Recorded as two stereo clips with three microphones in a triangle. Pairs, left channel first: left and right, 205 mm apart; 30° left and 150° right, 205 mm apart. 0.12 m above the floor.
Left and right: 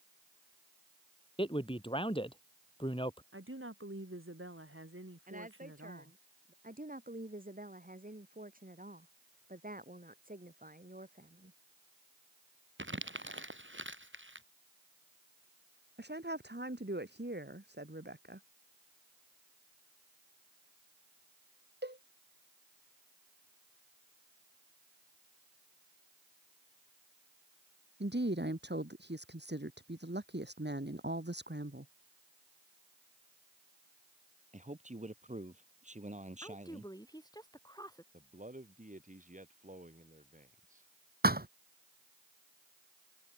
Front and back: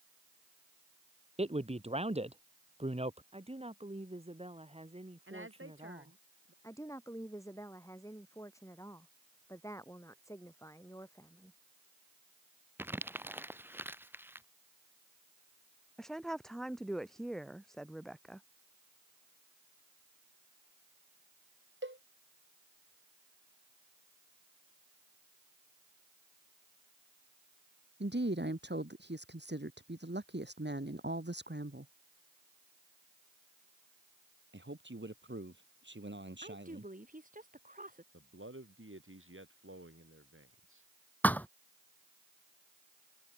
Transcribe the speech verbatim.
It would be drowned, Bruno. I do not believe Isabella has any fortune and as they at turn, all. I do not believe Isabella has any fortune at all, but that will not signify in your family. I shan't have time to do it here, said Rebecca. Indeed, I am told that he is considered to be the luckiest man in all the scramble. I hoped you would approve, she went on shyly. I do believe he's just the crossest. The blood of deities yet flowing in their veins.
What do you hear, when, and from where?
1.4 s a man speaking: 155° left
3.3 s a woman speaking: 90° right
5.3 s a woman speaking: 140° right
6.6 s a woman speaking: 45° right
12.8 s crumpling: 70° right
16.0 s a woman speaking: 60° right
21.8 s a cowbell: 125° right
28.0 s a woman speaking: 120° right
34.5 s a man speaking: 140° right
36.4 s a woman speaking: 160° left
38.1 s a man speaking: 140° right
41.2 s a thud: 50° right